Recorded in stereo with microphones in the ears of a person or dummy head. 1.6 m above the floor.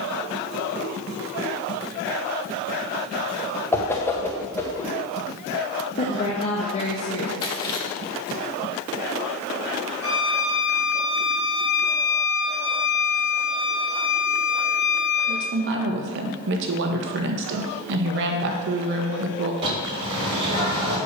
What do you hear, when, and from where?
3.7 s a whoosh: 15° left (ahead or behind), 1.2 m
6.0 s a woman speaking: 45° left (ahead or behind), 1.3 m
7.4 s chewing: 20° left (ahead or behind), 2 m
10.0 s a violin: 20° right (ahead or behind), 3.5 m
15.3 s a woman speaking: 60° right (ahead or behind), 1.5 m
19.6 s a bird: 30° right (ahead or behind), 4 m